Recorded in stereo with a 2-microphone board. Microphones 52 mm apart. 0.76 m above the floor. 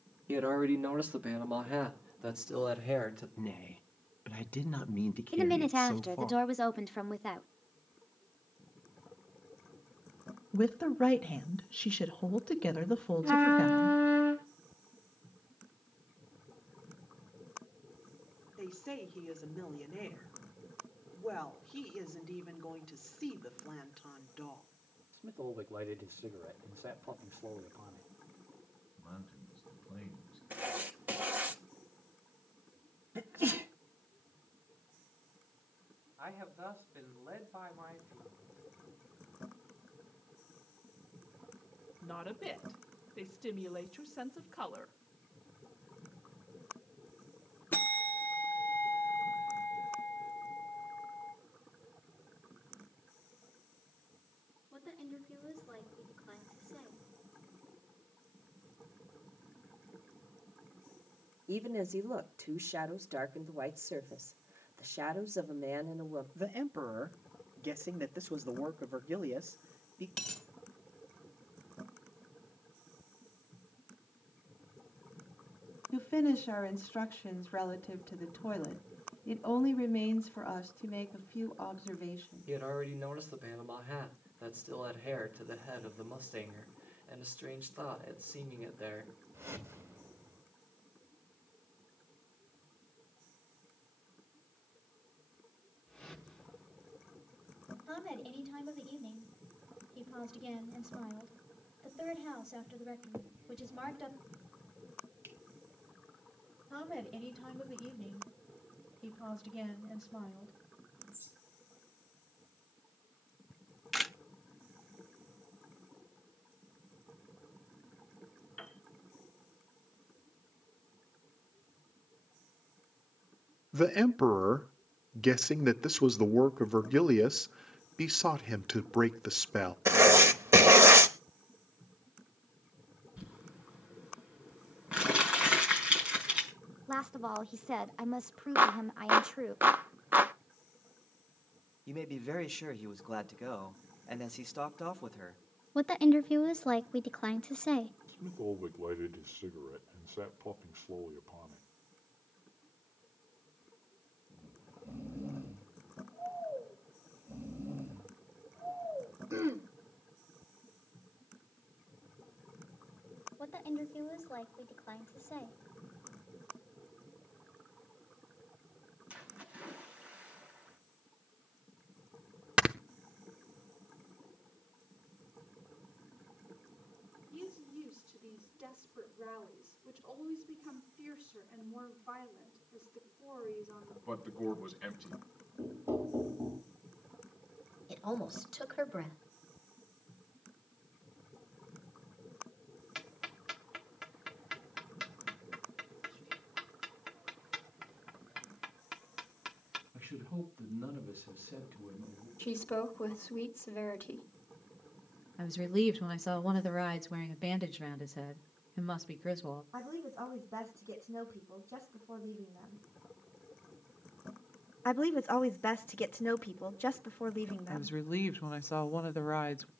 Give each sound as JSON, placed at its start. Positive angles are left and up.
{"t": 0.3, "sound": "a man speaking", "side_deg": -45, "distance_m": 1.4}
{"t": 3.4, "sound": "a woman speaking", "side_deg": 35, "distance_m": 0.9}
{"t": 5.3, "sound": "a woman speaking", "side_deg": 0, "distance_m": 0.7}
{"t": 10.5, "sound": "a woman speaking", "side_deg": 20, "distance_m": 0.9}
{"t": 13.2, "sound": "a trumpet", "side_deg": -35, "distance_m": 3.5}
{"t": 18.6, "sound": "a woman speaking", "side_deg": 10, "distance_m": 2.5}
{"t": 25.1, "sound": "a man speaking", "side_deg": -55, "distance_m": 2.0}
{"t": 29.0, "sound": "a man speaking", "side_deg": 15, "distance_m": 6.0}
{"t": 30.5, "sound": "writing", "side_deg": -40, "distance_m": 1.3}
{"t": 33.1, "sound": "a sneeze", "side_deg": -55, "distance_m": 1.8}
{"t": 36.2, "sound": "a man speaking", "side_deg": -50, "distance_m": 4.0}
{"t": 42.0, "sound": "a woman speaking", "side_deg": 5, "distance_m": 1.2}
{"t": 47.7, "sound": "a bell", "side_deg": 40, "distance_m": 1.0}
{"t": 54.7, "sound": "a woman speaking", "side_deg": 5, "distance_m": 7.0}
{"t": 61.5, "sound": "a woman speaking", "side_deg": -65, "distance_m": 1.5}
{"t": 66.3, "sound": "a man speaking", "side_deg": -55, "distance_m": 1.0}
{"t": 70.2, "sound": "a dropped coin", "side_deg": 15, "distance_m": 2.5}
{"t": 75.9, "sound": "a woman speaking", "side_deg": 55, "distance_m": 1.7}
{"t": 82.5, "sound": "a man speaking", "side_deg": -35, "distance_m": 3.5}
{"t": 89.3, "sound": "a whoosh", "side_deg": -60, "distance_m": 2.5}
{"t": 95.9, "sound": "a whoosh", "side_deg": 10, "distance_m": 5.5}
{"t": 97.9, "sound": "a woman speaking", "side_deg": -5, "distance_m": 5.0}
{"t": 103.1, "sound": "a finger snap", "side_deg": -55, "distance_m": 1.7}
{"t": 106.7, "sound": "a woman speaking", "side_deg": 0, "distance_m": 5.0}
{"t": 111.1, "sound": "a bird", "side_deg": -45, "distance_m": 3.5}
{"t": 113.5, "sound": "a camera shutter", "side_deg": 0, "distance_m": 0.6}
{"t": 118.6, "sound": "a piano", "side_deg": 10, "distance_m": 3.0}
{"t": 123.7, "sound": "a man speaking", "side_deg": -10, "distance_m": 0.7}
{"t": 129.8, "sound": "writing", "side_deg": -65, "distance_m": 1.0}
{"t": 133.2, "sound": "crumpling", "side_deg": -20, "distance_m": 5.0}
{"t": 136.9, "sound": "a woman speaking", "side_deg": -15, "distance_m": 0.5}
{"t": 138.6, "sound": "a clap", "side_deg": -40, "distance_m": 0.6}
{"t": 141.9, "sound": "a man speaking", "side_deg": 5, "distance_m": 1.0}
{"t": 145.8, "sound": "a woman speaking", "side_deg": 15, "distance_m": 0.6}
{"t": 148.1, "sound": "a man speaking", "side_deg": -65, "distance_m": 1.6}
{"t": 154.3, "sound": "snoring", "side_deg": -40, "distance_m": 8.0}
{"t": 159.3, "sound": "throat clearing", "side_deg": -90, "distance_m": 1.4}
{"t": 163.4, "sound": "a woman speaking", "side_deg": 50, "distance_m": 1.5}
{"t": 169.1, "sound": "a splash", "side_deg": -25, "distance_m": 5.5}
{"t": 172.6, "sound": "snoring", "side_deg": -20, "distance_m": 0.7}
{"t": 177.3, "sound": "a woman speaking", "side_deg": -15, "distance_m": 8.0}
{"t": 184.1, "sound": "a man speaking", "side_deg": 0, "distance_m": 5.0}
{"t": 185.6, "sound": "knocking", "side_deg": -55, "distance_m": 2.5}
{"t": 187.9, "sound": "a woman speaking", "side_deg": -5, "distance_m": 3.5}
{"t": 192.9, "sound": "ticking", "side_deg": -5, "distance_m": 1.5}
{"t": 199.9, "sound": "a man speaking", "side_deg": -40, "distance_m": 6.5}
{"t": 202.4, "sound": "a woman speaking", "side_deg": 50, "distance_m": 1.9}
{"t": 205.4, "sound": "a woman speaking", "side_deg": 0, "distance_m": 1.0}
{"t": 209.7, "sound": "a woman speaking", "side_deg": -80, "distance_m": 9.0}
{"t": 214.8, "sound": "a woman speaking", "side_deg": 45, "distance_m": 0.9}
{"t": 217.7, "sound": "a woman speaking", "side_deg": 45, "distance_m": 0.6}